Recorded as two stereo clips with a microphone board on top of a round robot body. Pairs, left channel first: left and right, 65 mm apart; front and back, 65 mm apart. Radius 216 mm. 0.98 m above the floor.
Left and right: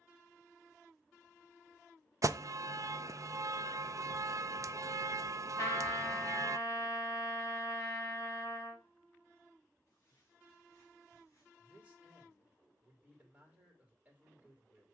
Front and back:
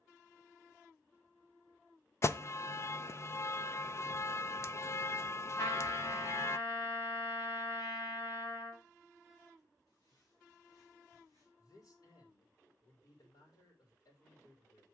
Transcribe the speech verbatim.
This end would be the matter of every good will.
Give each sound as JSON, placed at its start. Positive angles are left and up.
{"t": 2.2, "sound": "an alarm", "azimuth_deg": -50, "distance_m": 0.5}
{"t": 5.6, "sound": "a trumpet", "azimuth_deg": 40, "distance_m": 3.5}
{"t": 9.9, "sound": "footsteps", "azimuth_deg": 35, "distance_m": 5.0}
{"t": 11.6, "sound": "a man speaking", "azimuth_deg": -20, "distance_m": 3.0}